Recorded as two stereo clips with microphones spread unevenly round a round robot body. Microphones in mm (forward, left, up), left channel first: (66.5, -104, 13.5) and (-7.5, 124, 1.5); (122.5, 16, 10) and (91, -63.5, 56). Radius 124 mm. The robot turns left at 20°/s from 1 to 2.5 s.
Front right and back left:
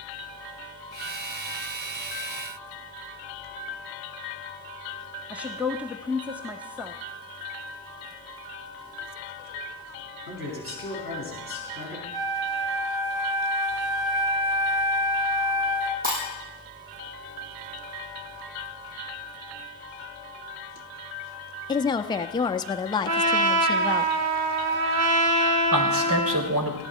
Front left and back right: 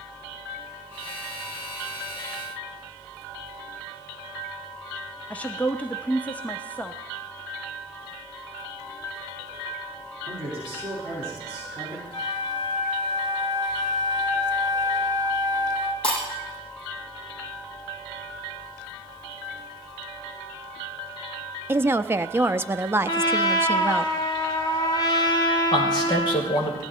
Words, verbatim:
I should go to the princess myself. Hundreds of skilled artisans, coming. It is no affair of yours whether life is treating the machine well. On the steps of one of the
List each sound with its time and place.
5.3 s a woman speaking: 25° left, 0.9 m
10.3 s a man speaking: 160° left, 5 m
12.1 s a flute: 100° left, 1.3 m
16.0 s breaking glass: 55° left, 7.5 m
21.7 s a woman speaking: 15° right, 0.7 m
23.1 s a trumpet: 105° left, 1.2 m
25.7 s a man speaking: 85° left, 2.5 m